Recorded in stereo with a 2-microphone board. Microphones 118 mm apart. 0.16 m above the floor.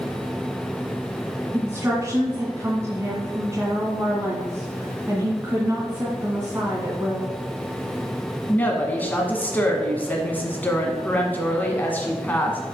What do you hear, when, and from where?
1.5 s a woman speaking: 25° right (ahead or behind), 1.8 m
8.5 s a woman speaking: 15° left (ahead or behind), 1.4 m